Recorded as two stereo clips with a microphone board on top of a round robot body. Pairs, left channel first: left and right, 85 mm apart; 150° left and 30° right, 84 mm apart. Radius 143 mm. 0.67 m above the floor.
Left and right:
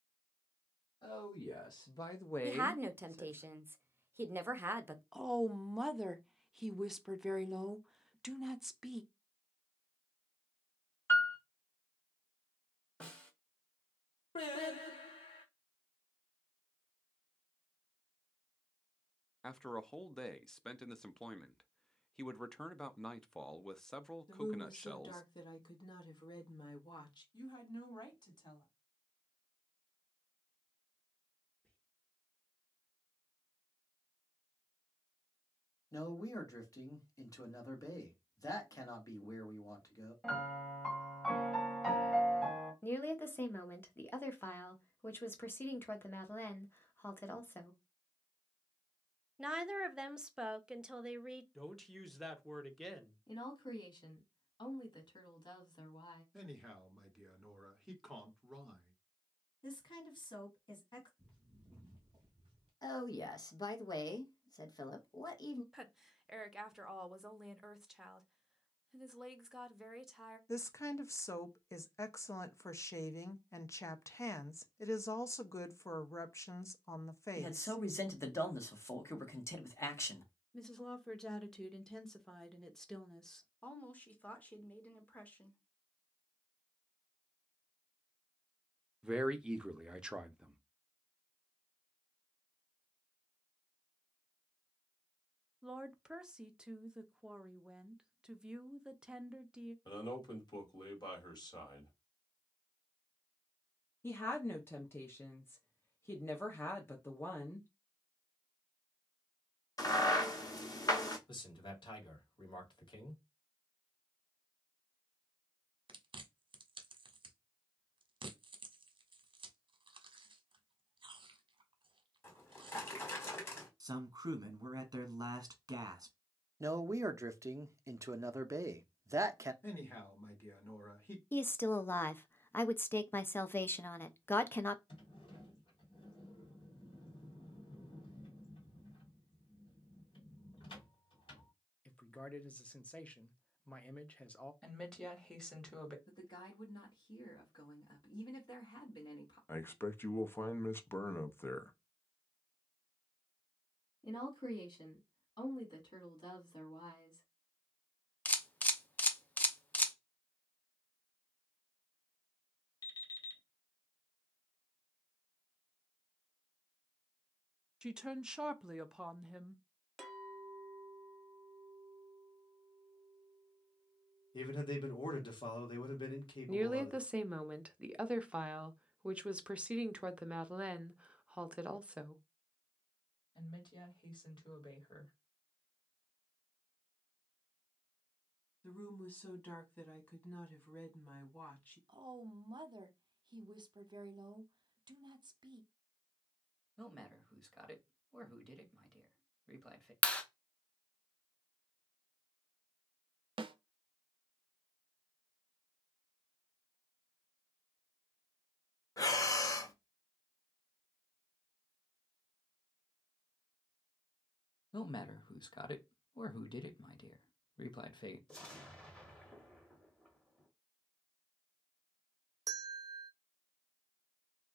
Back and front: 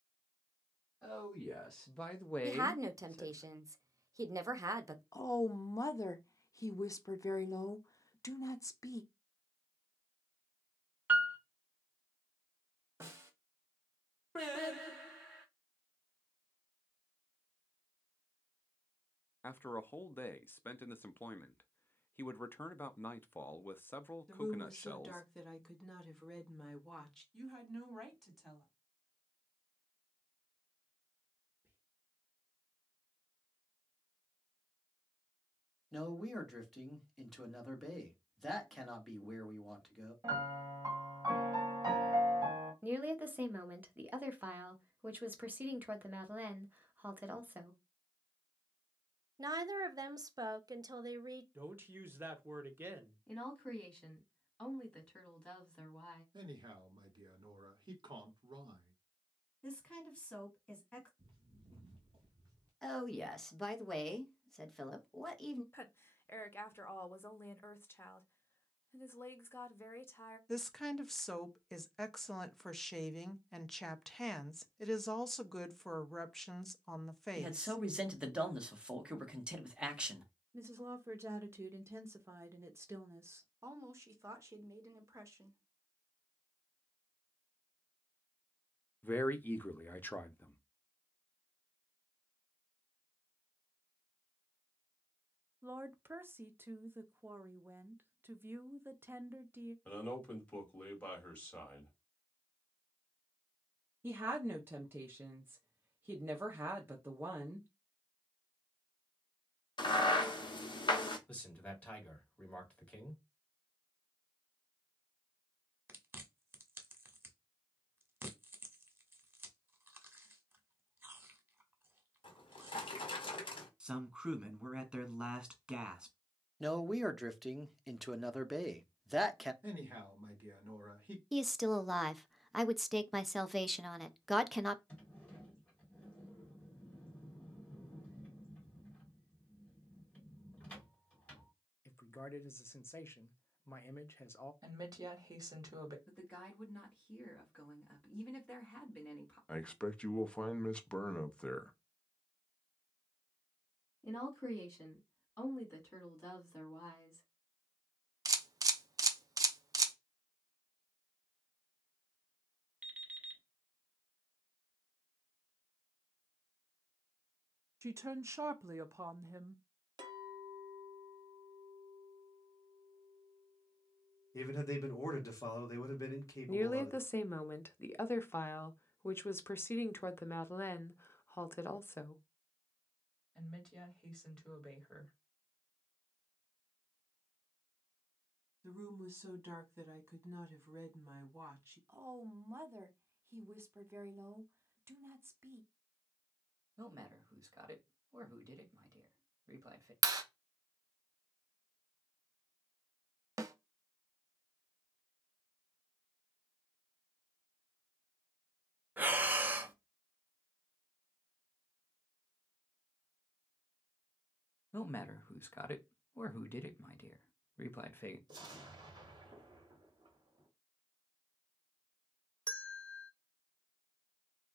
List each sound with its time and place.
1.0 s a woman speaking: 65° left, 1.3 m; by 3.4 s 135° right, 0.9 m
2.4 s a woman speaking: 45° right, 0.7 m
5.1 s a woman speaking: 175° right, 0.6 m
11.1 s a piano: 35° left, 1.2 m
13.0 s a snare drum: 15° left, 1.3 m
14.3 s singing: 65° left, 0.5 m
19.4 s a man speaking: 165° left, 0.6 m
24.3 s a woman speaking: 70° left, 1.1 m
27.3 s a woman speaking: 65° left, 1.6 m
31.6 s whispering: 20° left, 1.1 m
35.9 s a man speaking: 65° left, 1.5 m
40.2 s a piano: 5° left, 1.2 m
42.8 s a woman speaking: 35° left, 1.0 m
49.4 s a woman speaking: 15° right, 0.7 m
51.5 s a woman speaking: straight ahead, 0.9 m
53.3 s a woman speaking: 75° left, 2.0 m
56.3 s a man speaking: straight ahead, 1.3 m
59.6 s a woman speaking: 75° left, 1.9 m
61.2 s footsteps: 5° left, 1.5 m; by 62.7 s 95° right, 0.9 m
62.8 s a woman speaking: 65° left, 1.0 m
65.7 s a woman speaking: 170° right, 0.8 m
70.5 s a woman speaking: 65° left, 0.7 m
77.4 s a man speaking: 45° left, 1.2 m
80.5 s a woman speaking: 5° left, 1.0 m
83.6 s a woman speaking: 20° left, 1.1 m
89.0 s a man speaking: 160° right, 0.7 m
95.6 s a woman speaking: 25° right, 0.7 m
99.8 s a man speaking: 80° left, 1.8 m
104.0 s a woman speaking: 30° left, 0.7 m
109.8 s a crack: 130° left, 1.0 m
111.3 s a man speaking: 80° left, 1.7 m
115.9 s chewing: 95° right, 0.9 m
122.2 s a drawer: 150° left, 1.2 m
123.8 s a man speaking: 105° right, 1.3 m
126.6 s a man speaking: 115° right, 0.6 m
129.6 s a man speaking: 35° left, 1.6 m
131.3 s a woman speaking: 60° left, 0.6 m
134.9 s a sliding door: 80° left, 1.7 m
141.8 s a man speaking: 150° left, 0.8 m
144.6 s a woman speaking: 10° left, 1.3 m
146.1 s a woman speaking: 80° left, 1.3 m
149.5 s a man speaking: 90° left, 0.6 m
154.0 s a woman speaking: 95° left, 1.7 m
158.2 s a camera shutter: 20° left, 0.6 m
162.8 s an alarm clock: 45° left, 1.0 m
167.8 s a woman speaking: 15° right, 0.5 m
170.0 s a clink: 5° right, 1.1 m
174.3 s a man speaking: 105° left, 1.1 m
176.5 s a woman speaking: 160° right, 0.7 m
183.3 s a woman speaking: 70° left, 1.6 m
188.6 s a woman speaking: 25° left, 1.7 m
191.9 s a woman speaking: 85° right, 0.9 m
196.8 s a man speaking: 5° left, 1.3 m
200.0 s a clap: 15° left, 0.7 m
203.4 s a snare drum: 80° right, 0.5 m
209.0 s breathing: 40° left, 0.5 m
214.7 s a man speaking: 90° left, 0.7 m
218.3 s an explosion: 10° left, 1.0 m
222.5 s a bell: 135° right, 0.7 m